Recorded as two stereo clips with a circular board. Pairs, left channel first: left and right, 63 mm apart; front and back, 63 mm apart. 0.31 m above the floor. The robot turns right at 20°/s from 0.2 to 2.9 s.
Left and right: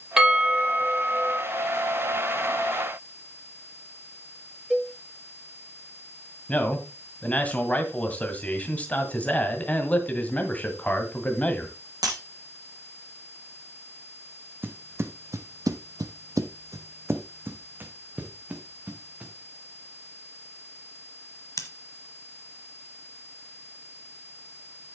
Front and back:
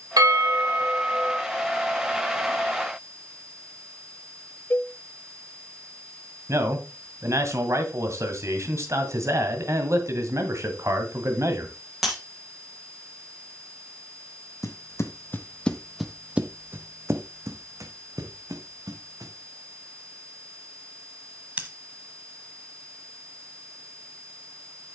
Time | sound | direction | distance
0.2 | a bell | 170° right | 4 m
4.7 | a cowbell | straight ahead | 0.6 m
6.5 | a man speaking | 155° left | 1.8 m
12.0 | breaking glass | 95° right | 3.5 m
14.6 | footsteps | 30° right | 1.2 m
21.6 | scissors | 115° left | 1.1 m